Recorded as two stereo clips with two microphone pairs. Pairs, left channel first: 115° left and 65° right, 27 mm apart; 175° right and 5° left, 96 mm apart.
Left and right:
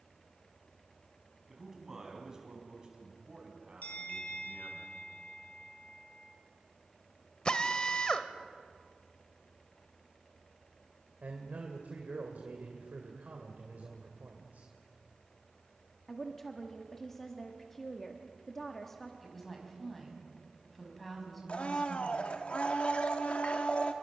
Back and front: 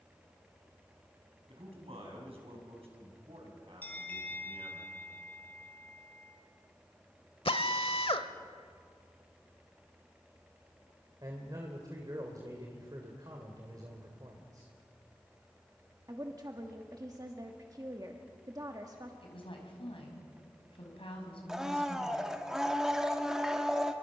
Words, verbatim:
Putumayo is one of the most important passages in the Amazon. And none of the three girls made any further comment on his own performance. I wouldn't trouble you, but he says they're peculiar. The daughter struck me. It was like flying for the thousands of miles.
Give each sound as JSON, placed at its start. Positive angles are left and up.
{"t": 1.5, "sound": "a man speaking", "azimuth_deg": 15, "distance_m": 6.0}
{"t": 3.8, "sound": "a bell", "azimuth_deg": 110, "distance_m": 4.5}
{"t": 7.5, "sound": "a drill", "azimuth_deg": 170, "distance_m": 1.1}
{"t": 11.2, "sound": "a man speaking", "azimuth_deg": -45, "distance_m": 2.5}
{"t": 16.1, "sound": "a woman speaking", "azimuth_deg": 40, "distance_m": 1.5}
{"t": 19.2, "sound": "a woman speaking", "azimuth_deg": -155, "distance_m": 5.5}
{"t": 21.5, "sound": "a blender", "azimuth_deg": 85, "distance_m": 1.5}